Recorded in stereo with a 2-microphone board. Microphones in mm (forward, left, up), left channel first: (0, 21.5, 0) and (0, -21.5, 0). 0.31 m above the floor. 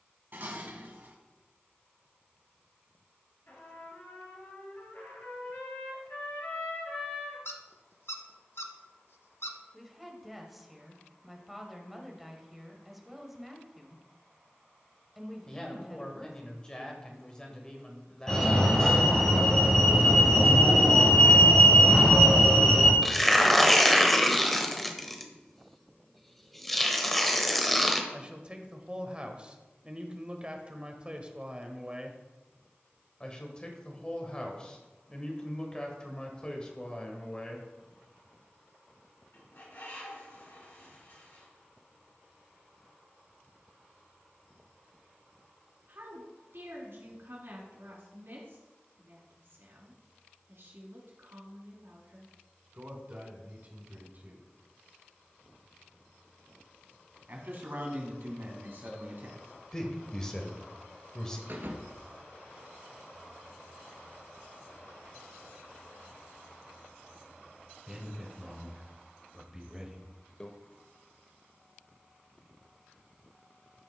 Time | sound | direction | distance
0.3 | dishes clattering | 50° right (ahead or behind) | 1.5 m
3.5 | a trumpet | 50° left (ahead or behind) | 4 m
7.5 | a squeak | 70° left (ahead or behind) | 0.7 m
9.7 | a woman speaking | 5° right (ahead or behind) | 1.4 m
15.5 | a man speaking | 20° left (ahead or behind) | 1.5 m
18.3 | a fire alarm | 15° left (ahead or behind) | 2 m
23.0 | tearing paper | 5° left (ahead or behind) | 1.0 m
28.1 | a man speaking | 25° right (ahead or behind) | 1.1 m
33.2 | a man speaking | 20° left (ahead or behind) | 1.3 m
39.3 | a bird | 70° left (ahead or behind) | 4 m
45.9 | a woman speaking | 65° right (ahead or behind) | 3 m
52.7 | a man speaking | 40° right (ahead or behind) | 2 m
57.3 | a man speaking | 55° right (ahead or behind) | 2.5 m
59.7 | a man speaking | 15° left (ahead or behind) | 1.3 m
61.5 | a thud | 55° right (ahead or behind) | 1.6 m
67.9 | a man speaking | 15° right (ahead or behind) | 1.4 m
70.4 | a microwave | 20° left (ahead or behind) | 0.7 m